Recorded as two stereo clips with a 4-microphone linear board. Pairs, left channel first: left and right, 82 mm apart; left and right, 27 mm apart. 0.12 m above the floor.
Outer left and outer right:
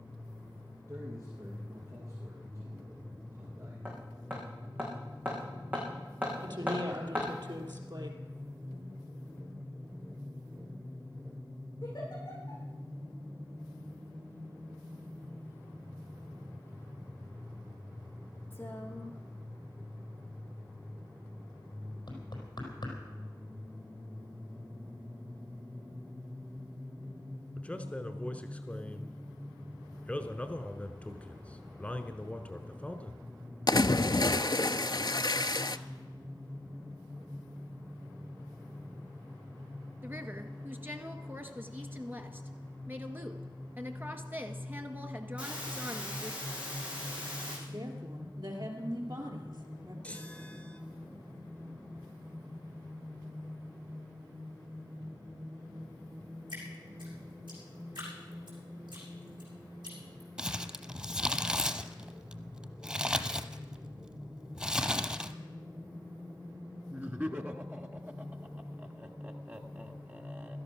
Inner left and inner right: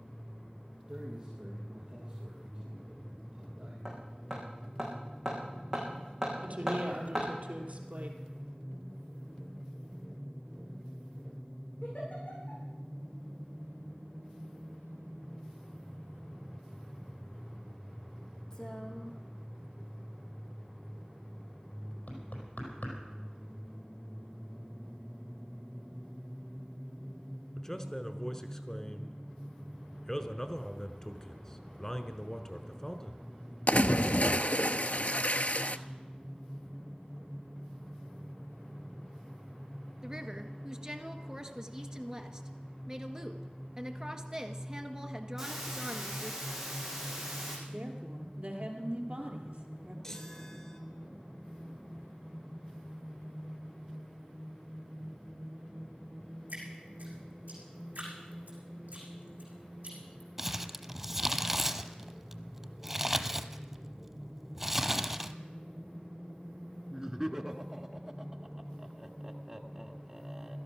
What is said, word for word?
During this period, my thoughts were continually. To me, I undertook to explain. So, just then a voice exclaimed, "Here's another of them tokens, lying in the water of the fountain." The river, whose general course was east and west, made a loop, and across this Hannibal had drawn up his army with... Therefore, the heavenly bodies.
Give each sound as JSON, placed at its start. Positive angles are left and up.
{"t": 0.9, "sound": "a man speaking", "side_deg": -35, "distance_m": 4.0}
{"t": 3.9, "sound": "hammering", "side_deg": -20, "distance_m": 5.5}
{"t": 6.4, "sound": "a woman speaking", "side_deg": -65, "distance_m": 3.0}
{"t": 11.8, "sound": "a giggle", "side_deg": 55, "distance_m": 9.0}
{"t": 18.5, "sound": "a woman speaking", "side_deg": 25, "distance_m": 4.5}
{"t": 22.1, "sound": "knocking", "side_deg": 60, "distance_m": 4.5}
{"t": 27.6, "sound": "a man speaking", "side_deg": 15, "distance_m": 1.1}
{"t": 33.7, "sound": "a splash", "side_deg": 60, "distance_m": 0.5}
{"t": 40.0, "sound": "a woman speaking", "side_deg": -25, "distance_m": 1.6}
{"t": 45.4, "sound": "a hiss", "side_deg": -15, "distance_m": 6.0}
{"t": 47.7, "sound": "a woman speaking", "side_deg": -60, "distance_m": 3.0}
{"t": 50.0, "sound": "a chime", "side_deg": 15, "distance_m": 1.6}
{"t": 56.5, "sound": "dripping", "side_deg": -70, "distance_m": 6.0}
{"t": 60.4, "sound": "crumpling", "side_deg": -15, "distance_m": 0.8}
{"t": 66.9, "sound": "laughter", "side_deg": -25, "distance_m": 1.1}